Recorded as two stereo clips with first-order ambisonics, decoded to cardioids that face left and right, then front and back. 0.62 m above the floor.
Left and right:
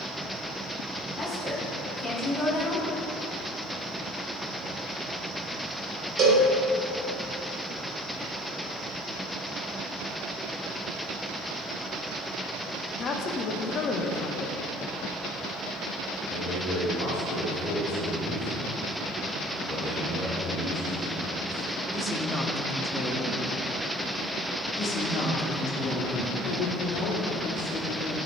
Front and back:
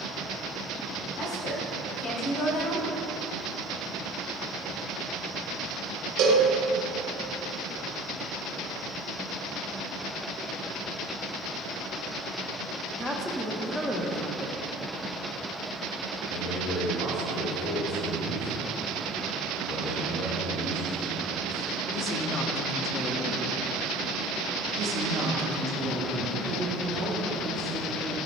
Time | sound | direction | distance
1.2 | a woman speaking | 20° left | 2.5 m
6.2 | a cowbell | 145° right | 1.1 m
13.0 | a woman speaking | 75° left | 0.6 m
16.3 | a man speaking | 30° left | 2.0 m
21.9 | a woman speaking | straight ahead | 0.6 m
24.8 | a woman speaking | 135° left | 1.4 m
26.4 | a woman speaking | 70° left | 1.0 m